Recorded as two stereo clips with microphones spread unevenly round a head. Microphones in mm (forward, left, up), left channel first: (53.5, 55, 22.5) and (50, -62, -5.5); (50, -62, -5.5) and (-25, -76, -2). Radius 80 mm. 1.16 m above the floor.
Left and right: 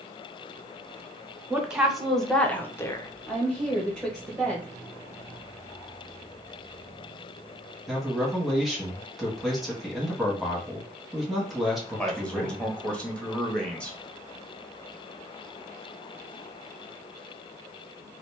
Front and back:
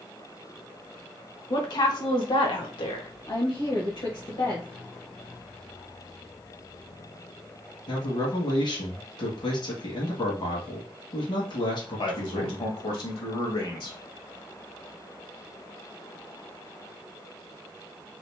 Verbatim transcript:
What castle is that out there? I am here betwixt the bed. Now the Revelation, though placed at the end of our Bible, was not the last book to be written. Life was coursing through her veins.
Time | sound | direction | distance
1.5 | a woman speaking | 15° right | 1.3 m
3.3 | a woman speaking | 5° left | 1.2 m
7.9 | a man speaking | 5° right | 1.4 m
12.0 | a man speaking | 5° left | 1.4 m